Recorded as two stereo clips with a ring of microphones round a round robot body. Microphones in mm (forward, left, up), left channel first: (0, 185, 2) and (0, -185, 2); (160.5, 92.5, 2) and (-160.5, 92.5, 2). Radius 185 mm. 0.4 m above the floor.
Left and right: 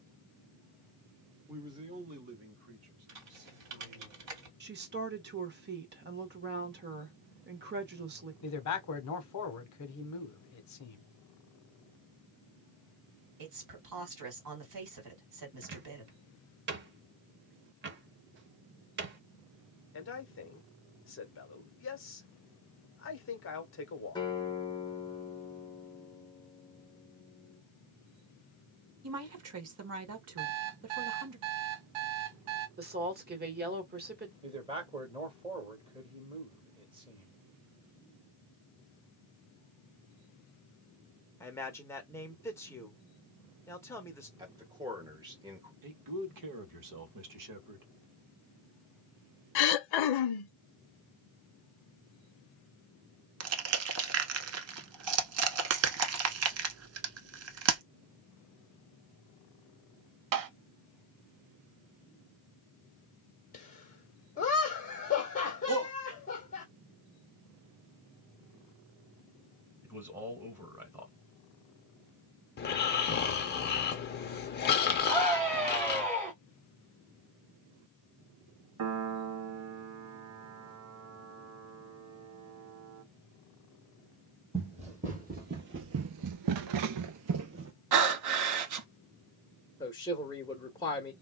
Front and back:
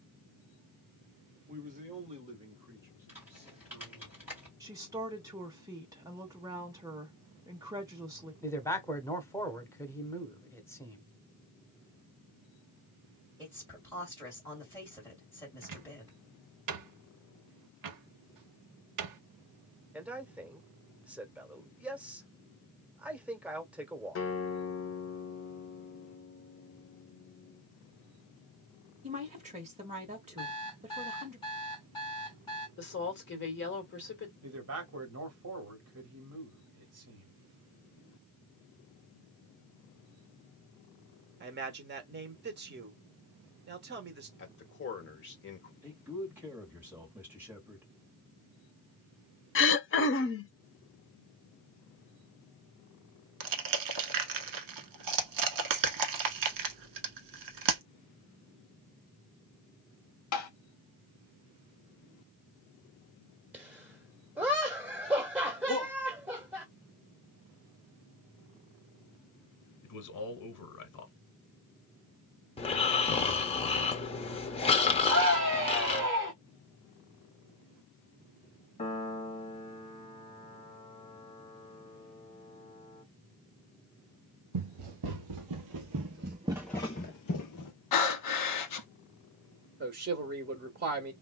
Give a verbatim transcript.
We were the only living creatures. She started to her feet and looked around her incredulously. Neither backward nor forward could he move, it seemed. It's preposterous on the face of it, said Mister Bibb. And I think, said Bellew, yes, I think I'll take a walk. He might have traced them right up to it, but for the hundred... The salts give a yellow precipitate. Neither backward nor forward could he move, it seemed. I imagine that name fits you. Now tell me this... At the coroner's inquiry. Take good care of yourself, Mister Shepherd. It was all over, I thought. So chivalry would require me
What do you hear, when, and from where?
1.5 s a man speaking: 170° right, 1.1 m; by 4.1 s 90° right, 1.7 m
3.1 s typing on a keyboard: 100° right, 1.7 m
4.6 s a woman speaking: 110° right, 0.8 m
8.4 s a man speaking: 80° left, 1.0 m
13.4 s a woman speaking: 80° right, 1.8 m
15.6 s a cupboard door: 150° right, 0.6 m
19.9 s a man speaking: 95° left, 1.0 m
24.1 s a guitar: 15° left, 0.7 m
29.0 s a woman speaking: 120° right, 1.1 m
30.4 s an alarm clock: 75° right, 1.3 m
32.8 s a woman speaking: 40° right, 1.3 m
34.4 s a man speaking: 160° right, 1.2 m
41.4 s a man speaking: 165° left, 0.9 m
44.4 s a man speaking: 20° right, 1.0 m
45.8 s a man speaking: 95° right, 1.2 m
49.5 s throat clearing: 55° left, 0.6 m
53.4 s crushing: 140° right, 0.7 m
60.3 s tapping: 50° right, 0.6 m
63.5 s laughter: 105° left, 1.2 m
65.7 s a shout: 65° right, 1.4 m
69.8 s a man speaking: 5° right, 1.4 m
72.6 s snoring: 55° left, 0.7 m
75.1 s a scream: 150° right, 1.8 m
78.8 s a piano: 65° right, 0.6 m
84.5 s running footsteps: 165° right, 1.3 m; by 87.7 s 35° right, 0.8 m
87.9 s breathing: 45° right, 0.7 m
89.8 s a man speaking: 160° left, 1.0 m